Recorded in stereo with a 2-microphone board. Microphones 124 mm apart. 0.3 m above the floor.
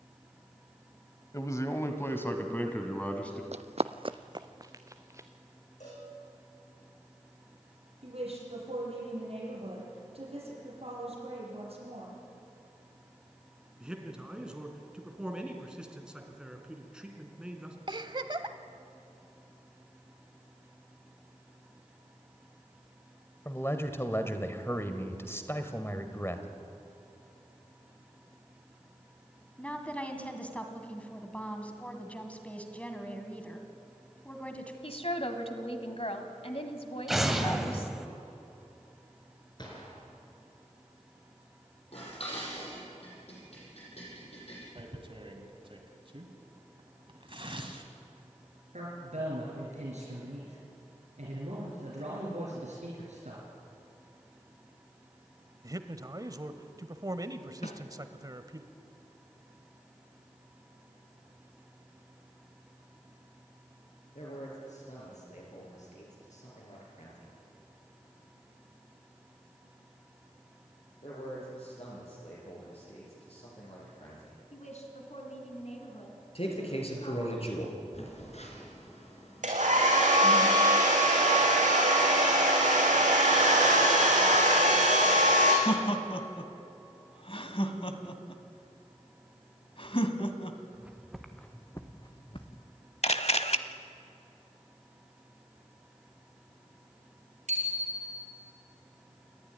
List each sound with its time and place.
1.3 s a man speaking: 25° left (ahead or behind), 1.3 m; by 3.4 s 10° left (ahead or behind), 2.5 m
3.5 s running footsteps: 65° right (ahead or behind), 0.5 m; by 5.3 s 20° right (ahead or behind), 1.8 m
5.8 s a cowbell: 85° left, 9.5 m
8.0 s a woman speaking: 55° right (ahead or behind), 7.5 m
13.8 s a man speaking: 5° right (ahead or behind), 3 m
17.9 s a giggle: 40° right (ahead or behind), 0.9 m
23.4 s a man speaking: 20° left (ahead or behind), 1.4 m
29.6 s a woman speaking: 10° left (ahead or behind), 2.5 m
34.8 s a woman speaking: 50° left (ahead or behind), 1.9 m
37.1 s an explosion: centre (ahead or behind), 1.7 m
39.6 s a gunshot: 35° left (ahead or behind), 5 m
41.9 s dishes clattering: 55° left (ahead or behind), 7 m
44.8 s tearing paper: 45° right (ahead or behind), 2.5 m
48.7 s a man speaking: 70° right (ahead or behind), 5 m
55.6 s a man speaking: 30° right (ahead or behind), 1.1 m
57.6 s a snare drum: 70° left (ahead or behind), 1.9 m
64.2 s a man speaking: 75° left (ahead or behind), 6.5 m
71.0 s a man speaking: 55° left (ahead or behind), 8.5 m
74.5 s a woman speaking: 65° left (ahead or behind), 4 m
76.3 s a man speaking: 50° left (ahead or behind), 5 m
77.9 s a phone buzzing: 60° left (ahead or behind), 4 m
79.4 s a hair dryer: 90° right, 4.5 m
85.7 s laughter: 45° left (ahead or behind), 1.8 m
90.7 s footsteps: 15° right (ahead or behind), 2.0 m; by 92.6 s 55° left (ahead or behind), 2 m
93.0 s a camera shutter: 60° left (ahead or behind), 0.8 m
97.5 s a bicycle bell: 75° right (ahead or behind), 4.5 m